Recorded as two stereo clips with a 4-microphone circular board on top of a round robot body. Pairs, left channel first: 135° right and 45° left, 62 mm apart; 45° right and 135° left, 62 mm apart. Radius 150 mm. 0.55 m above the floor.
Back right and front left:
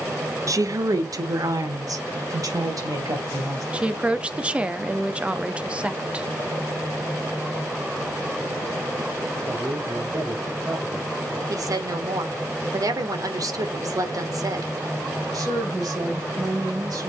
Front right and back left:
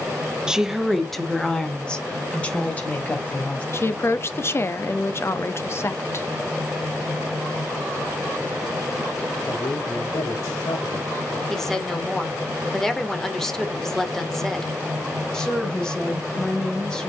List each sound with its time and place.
0.5 s a woman speaking: 60° left, 1.6 m; by 3.6 s 20° left, 4 m
3.7 s a woman speaking: 20° right, 1.3 m
9.5 s a man speaking: 10° right, 3.5 m
11.5 s a woman speaking: 40° left, 2.5 m
15.3 s a woman speaking: 35° left, 4.5 m